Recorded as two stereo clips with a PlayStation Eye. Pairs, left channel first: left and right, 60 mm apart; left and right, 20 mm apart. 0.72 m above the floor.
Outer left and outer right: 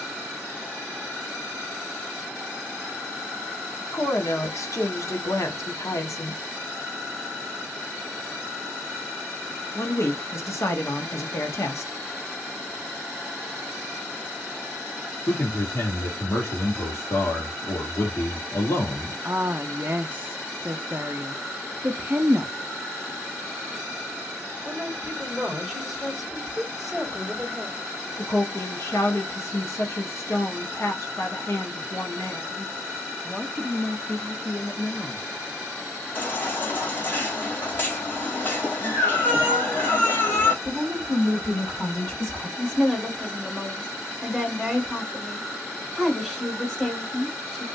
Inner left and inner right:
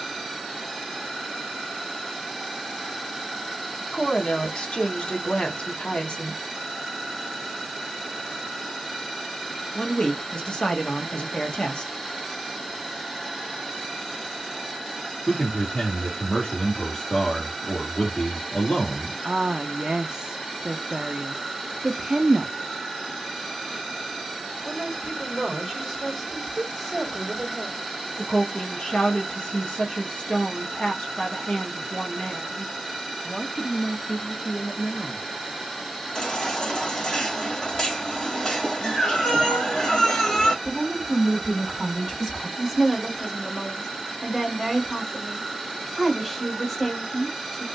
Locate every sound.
3.9 s a woman speaking: 60° left (ahead or behind), 1.1 m
9.8 s a man speaking: 50° left (ahead or behind), 1.2 m
15.3 s a man speaking: 45° left (ahead or behind), 1.5 m
19.2 s a woman speaking: 30° right (ahead or behind), 0.6 m
24.6 s a woman speaking: 5° right (ahead or behind), 2 m
28.2 s a woman speaking: 55° left (ahead or behind), 1.2 m
33.2 s a woman speaking: 15° left (ahead or behind), 0.9 m
36.1 s a baby crying: 35° left (ahead or behind), 2.5 m
40.6 s a woman speaking: 15° left (ahead or behind), 2.5 m
42.6 s a woman speaking: 10° left (ahead or behind), 2 m